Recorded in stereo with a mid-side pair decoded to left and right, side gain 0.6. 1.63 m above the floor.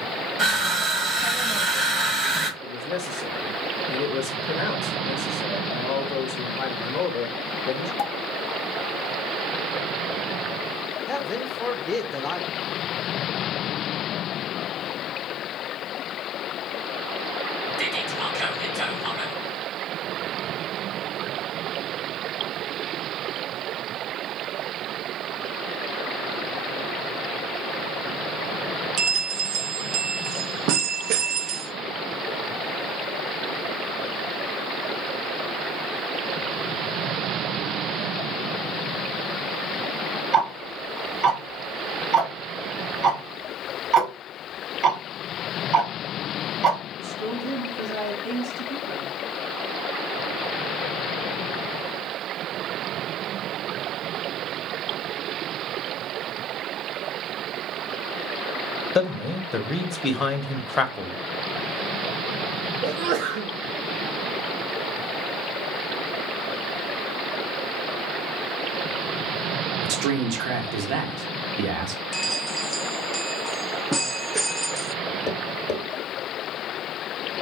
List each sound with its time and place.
0.4 s crushing: 30° right, 1.3 m
2.6 s a man speaking: 60° left, 0.8 m
8.0 s a pop: 70° left, 0.5 m
11.1 s a man speaking: 25° left, 0.7 m
17.8 s whispering: 30° right, 1.3 m
29.0 s a bell: 70° right, 0.6 m
40.3 s ticking: 40° right, 1.1 m
47.0 s a woman speaking: 55° right, 1.1 m
59.0 s a man speaking: 35° left, 0.8 m
62.8 s a sneeze: 65° right, 0.7 m
69.8 s a man speaking: 70° right, 0.9 m
72.1 s a bell: 5° right, 0.5 m
75.3 s tapping: 55° left, 0.8 m